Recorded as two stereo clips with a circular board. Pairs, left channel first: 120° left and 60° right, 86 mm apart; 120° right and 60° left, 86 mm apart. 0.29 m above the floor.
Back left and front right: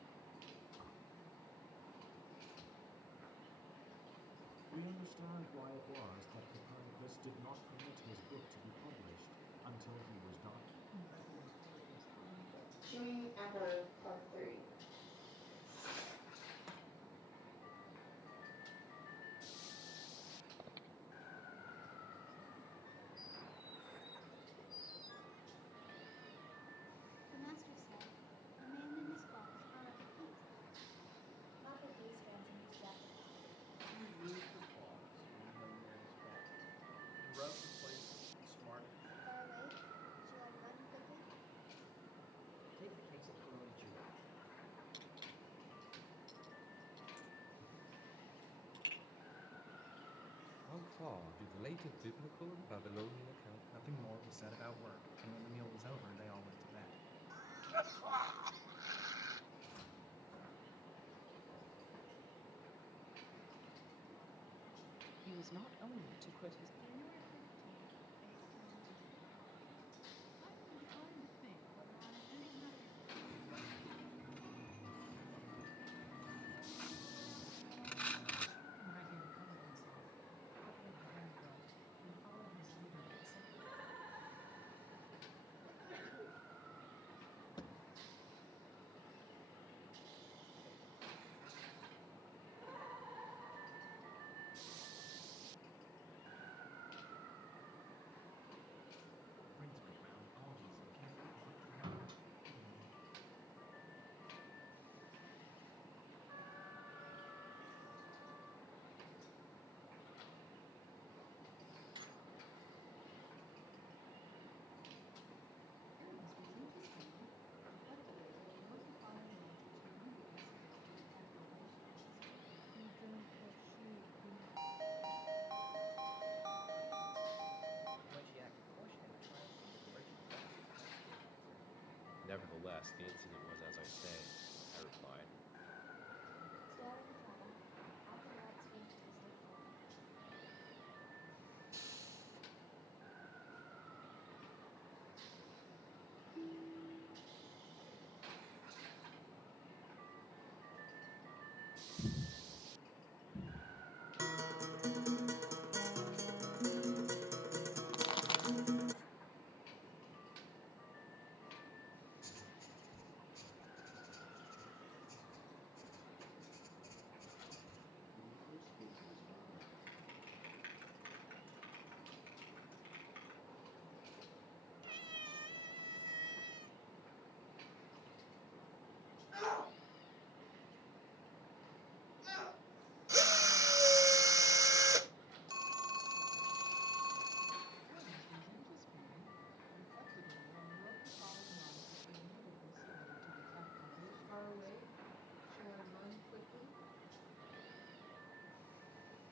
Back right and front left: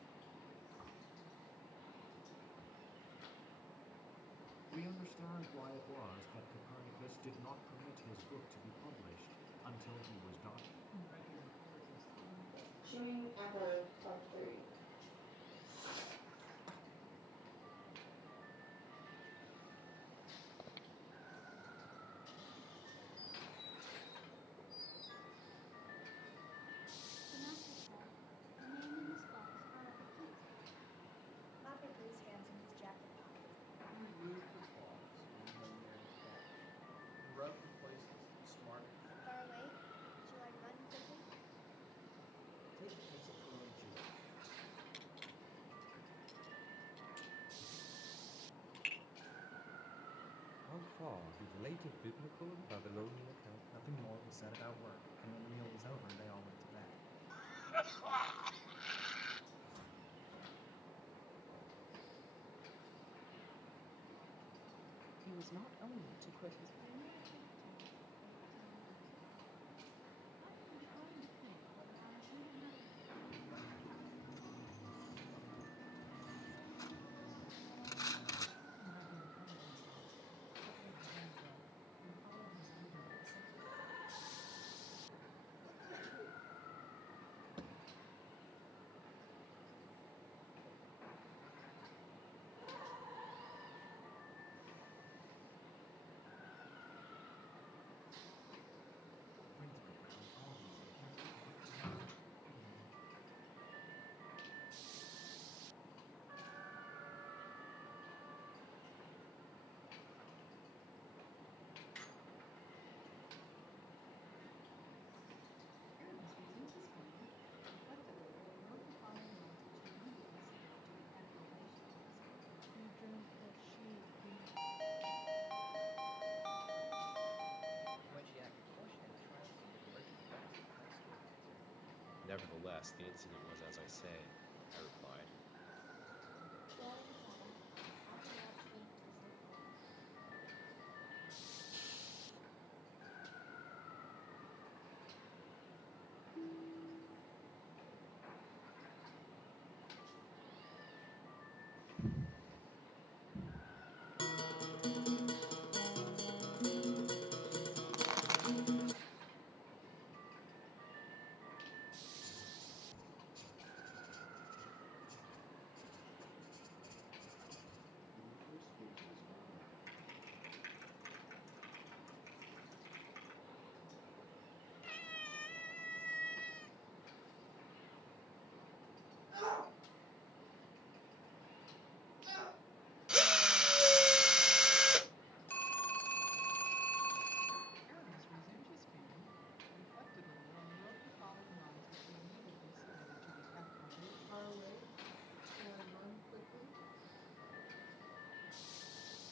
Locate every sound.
0.8 s a whoosh: 5° right, 3 m
4.7 s a man speaking: 45° right, 3 m
10.7 s a woman speaking: 30° right, 7 m
12.2 s chewing: 50° left, 9 m
16.7 s chopping: 30° left, 3.5 m
20.6 s breathing: 85° right, 1.3 m
22.9 s a squeak: 100° left, 1.4 m
27.3 s a woman speaking: 65° left, 3.5 m
31.6 s a woman speaking: 30° right, 5.5 m
33.9 s a man speaking: 15° left, 3.5 m
39.0 s a woman speaking: 40° right, 1.9 m
42.8 s a man speaking: 15° left, 5 m
44.9 s crushing: 25° right, 5.5 m
50.7 s a man speaking: 55° left, 0.9 m
53.7 s a man speaking: 140° right, 1.5 m
57.3 s a cough: 40° right, 1.2 m
59.5 s a cupboard door: 50° left, 4.5 m
65.2 s a woman speaking: 40° left, 1.2 m
66.8 s a woman speaking: 40° left, 2.5 m
73.2 s a dropped coin: 165° right, 0.9 m
78.6 s a woman speaking: 40° left, 3.5 m
83.5 s laughter: 15° left, 3.5 m
85.6 s a sneeze: 10° left, 4 m
87.6 s a thud: 85° left, 1.0 m
92.5 s laughter: 15° left, 2 m
99.5 s a man speaking: 130° right, 1.8 m
101.8 s a door slam: 50° right, 2 m
106.3 s a trumpet: 5° right, 2.5 m
112.0 s a squeak: 40° right, 3 m
116.0 s a woman speaking: 20° right, 2.5 m
122.8 s a woman speaking: 40° right, 0.9 m
124.6 s a ringtone: 35° right, 0.5 m
128.1 s a man speaking: 5° right, 1.1 m
132.2 s a man speaking: 160° left, 0.9 m
136.7 s a woman speaking: 50° left, 9.5 m
141.7 s a hiss: 5° right, 1.1 m
146.3 s a ringtone: 165° left, 1.2 m
152.0 s breathing: 135° left, 0.9 m
154.2 s a guitar: 115° right, 0.9 m
157.9 s a pop: 105° left, 0.5 m
162.2 s writing: 70° left, 4 m
168.1 s a man speaking: 45° left, 9.5 m
169.9 s typing on a keyboard: 10° left, 5.5 m
174.8 s a cat meowing: 45° right, 0.5 m
179.3 s a shout: 40° left, 4.5 m
183.1 s a drill: 20° right, 0.5 m
185.5 s a phone ringing: 60° right, 1.2 m
187.9 s a woman speaking: 40° right, 2.0 m
193.9 s a woman speaking: 30° left, 9 m